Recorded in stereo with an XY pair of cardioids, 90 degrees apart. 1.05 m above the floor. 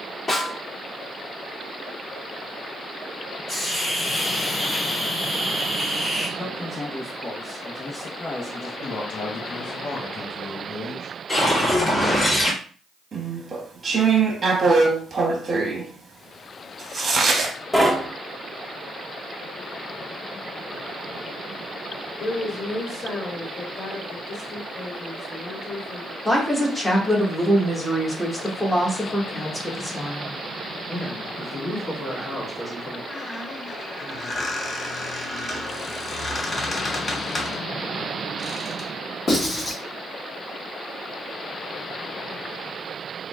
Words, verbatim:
Andrew's voice, and to his surprise, he did not try to close Chewing Apple Part three. There is no sound but that of the distant waves mounting from the... Life is a chaplet of little miseries which the philosopher counts with a smile. Yeah, if the roof over our house doesn't come...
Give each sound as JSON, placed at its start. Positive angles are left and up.
{"t": 0.3, "sound": "a snare drum", "azimuth_deg": 30, "distance_m": 2.0}
{"t": 3.5, "sound": "a hiss", "azimuth_deg": 5, "distance_m": 2.5}
{"t": 6.4, "sound": "a man speaking", "azimuth_deg": 40, "distance_m": 0.9}
{"t": 8.8, "sound": "a man speaking", "azimuth_deg": 60, "distance_m": 1.4}
{"t": 11.3, "sound": "a whoosh", "azimuth_deg": 30, "distance_m": 2.0}
{"t": 13.1, "sound": "chewing", "azimuth_deg": -40, "distance_m": 0.9}
{"t": 17.7, "sound": "knocking", "azimuth_deg": 15, "distance_m": 1.3}
{"t": 22.2, "sound": "a woman speaking", "azimuth_deg": 40, "distance_m": 1.9}
{"t": 26.2, "sound": "a woman speaking", "azimuth_deg": 15, "distance_m": 1.5}
{"t": 30.9, "sound": "a man speaking", "azimuth_deg": 40, "distance_m": 2.0}
{"t": 33.1, "sound": "a squeak", "azimuth_deg": 35, "distance_m": 2.5}
{"t": 39.3, "sound": "writing", "azimuth_deg": 40, "distance_m": 2.5}